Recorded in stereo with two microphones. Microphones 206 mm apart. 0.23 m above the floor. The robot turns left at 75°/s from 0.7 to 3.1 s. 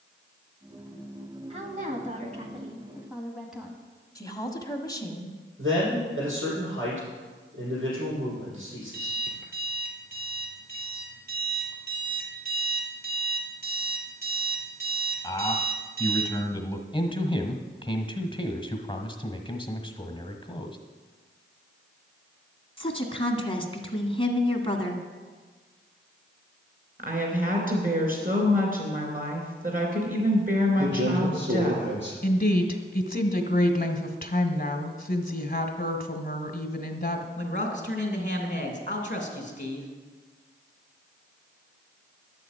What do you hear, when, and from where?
1.5 s a woman speaking: 55° right, 1.8 m; by 3.8 s 175° right, 1.8 m
4.2 s a woman speaking: 20° left (ahead or behind), 1.3 m
5.6 s a man speaking: 75° right (ahead or behind), 6.5 m
8.9 s an alarm clock: 50° right (ahead or behind), 2.5 m
15.2 s a man speaking: 20° left (ahead or behind), 1.3 m
16.9 s a man speaking: 25° left (ahead or behind), 1.2 m
22.8 s a woman speaking: 25° left (ahead or behind), 1.8 m
27.0 s a woman speaking: 45° right (ahead or behind), 3.5 m
30.8 s a man speaking: 60° right (ahead or behind), 5.5 m
32.2 s a woman speaking: 45° left (ahead or behind), 1.4 m
37.4 s a man speaking: 40° left (ahead or behind), 2.5 m